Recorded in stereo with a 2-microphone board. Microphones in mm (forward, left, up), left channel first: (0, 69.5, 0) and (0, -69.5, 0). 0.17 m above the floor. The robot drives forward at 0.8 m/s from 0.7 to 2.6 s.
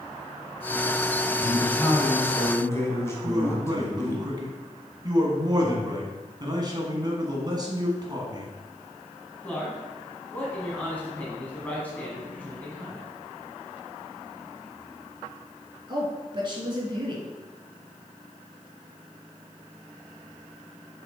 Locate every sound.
1.4 s a man speaking: 15° left (ahead or behind), 1.9 m; by 4.2 s 20° left (ahead or behind), 1.5 m
3.2 s a man speaking: 30° right (ahead or behind), 1.6 m
9.4 s a man speaking: 10° left (ahead or behind), 1.5 m
15.9 s a woman speaking: 35° right (ahead or behind), 2 m